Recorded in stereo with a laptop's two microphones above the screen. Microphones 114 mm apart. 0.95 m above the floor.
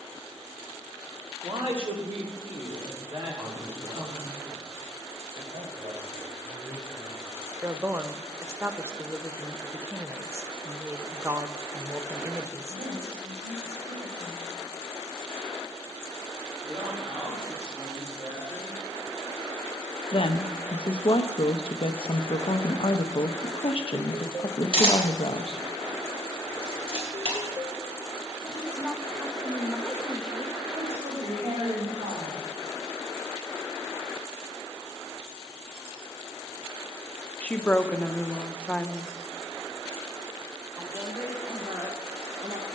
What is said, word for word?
Why should we fear that? They're born established the religion of the Canaanites and made gods and molten images. Then, as his wife goes to get some forgotten article, he questions his uplifted eyebrows. It's not custom in my country. She broke another long silence. I entered in her in a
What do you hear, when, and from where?
1.4 s a man speaking: 60° right (ahead or behind), 1.9 m; by 4.3 s 30° right (ahead or behind), 3 m
3.4 s a man speaking: 45° right (ahead or behind), 3 m
5.5 s a man speaking: 85° right, 4 m
7.6 s a woman speaking: 20° right (ahead or behind), 0.7 m
12.7 s a woman speaking: 85° right, 4 m
16.6 s a man speaking: 20° right (ahead or behind), 5 m
20.1 s a woman speaking: 50° left (ahead or behind), 0.6 m
24.7 s a camera shutter: 50° right (ahead or behind), 3 m
28.4 s a woman speaking: 5° right (ahead or behind), 0.6 m
30.7 s a woman speaking: 75° right (ahead or behind), 4.5 m
37.4 s a woman speaking: 10° left (ahead or behind), 0.7 m
40.8 s a woman speaking: 25° right (ahead or behind), 1.1 m